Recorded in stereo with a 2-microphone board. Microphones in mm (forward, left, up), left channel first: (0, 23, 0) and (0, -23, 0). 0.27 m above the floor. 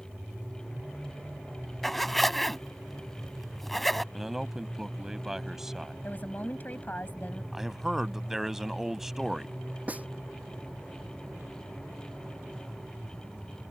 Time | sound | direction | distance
1.8 | a zipper | 5° left (ahead or behind) | ?
4.1 | a man speaking | 10° right (ahead or behind) | ?
6.0 | a woman speaking | 40° left (ahead or behind) | ?
7.5 | a man speaking | 5° right (ahead or behind) | ?
9.9 | a snare drum | 30° right (ahead or behind) | ?